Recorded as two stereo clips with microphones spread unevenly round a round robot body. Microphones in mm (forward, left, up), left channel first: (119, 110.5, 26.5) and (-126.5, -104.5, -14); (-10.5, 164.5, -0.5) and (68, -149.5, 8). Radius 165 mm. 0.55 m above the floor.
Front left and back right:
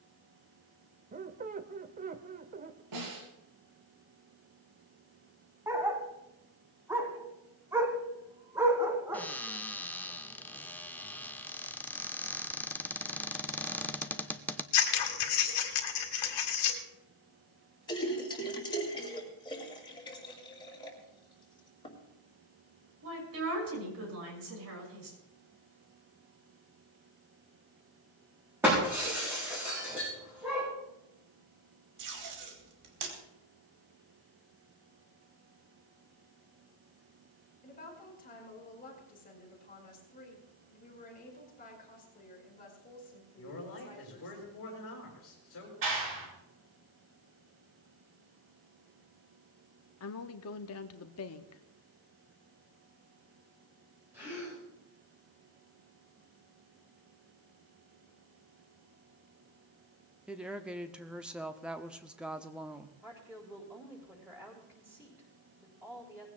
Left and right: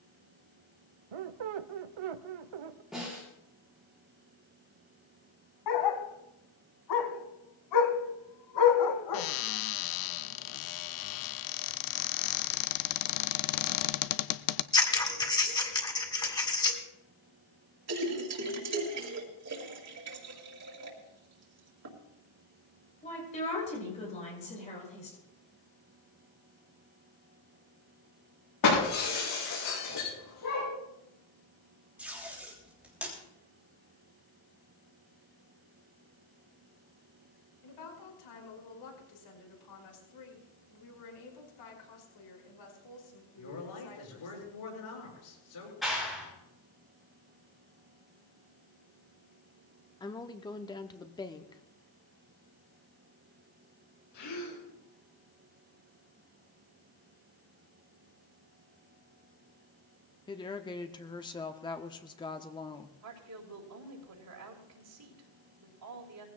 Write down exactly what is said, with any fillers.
Why, there aren't any good lines, said Harold hastily. In about that time, a little luck descended upon us three, and we were enabled to buy costlier and less wholesome food. Your life is worth more than ours, so... I'm only going down to the bank. It irrigated to herself that which was God's alone. Hartfield will only put her out of conceit with all the other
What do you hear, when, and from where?
1.1 s a squeak: 70° right, 0.7 m
2.9 s a snare drum: 165° right, 6.5 m
5.7 s a dog barking: 135° left, 1.2 m
9.1 s a cupboard door: 130° left, 0.5 m
14.7 s scissors: 25° left, 2.0 m
17.9 s a splash: 40° right, 2.5 m
23.0 s a woman speaking: 175° left, 6 m
28.6 s breaking glass: 140° left, 7.5 m
32.0 s tape being pulled: 160° right, 3 m
37.6 s a woman speaking: 110° left, 5 m
43.4 s a man speaking: 90° left, 6.5 m
45.8 s a clap: 165° right, 6.5 m
50.0 s a woman speaking: 40° left, 0.9 m
54.1 s a gasp: 140° left, 7.5 m
60.3 s a woman speaking: 155° left, 0.7 m
63.0 s a woman speaking: 55° right, 4 m